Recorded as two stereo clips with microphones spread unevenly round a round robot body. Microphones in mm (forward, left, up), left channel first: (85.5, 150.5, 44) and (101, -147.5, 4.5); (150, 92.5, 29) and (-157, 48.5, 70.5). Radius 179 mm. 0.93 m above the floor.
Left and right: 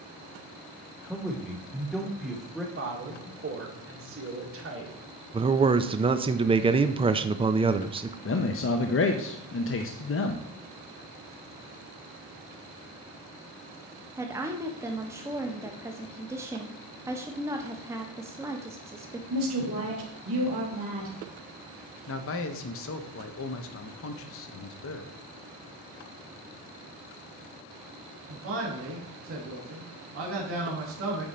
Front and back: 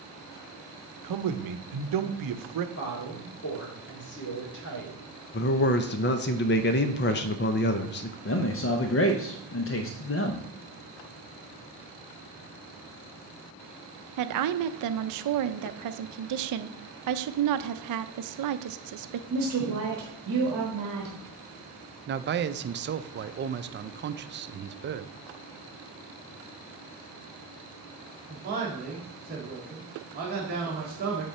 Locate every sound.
1.0 s a man speaking: 175° right, 0.8 m
2.8 s a woman speaking: 45° right, 2 m
5.3 s a man speaking: 25° right, 0.5 m
8.2 s a man speaking: 45° left, 0.7 m
14.2 s a woman speaking: 160° right, 0.6 m
19.3 s a woman speaking: 130° right, 1.3 m
22.1 s a man speaking: 135° left, 0.6 m
28.3 s a man speaking: 110° right, 1.3 m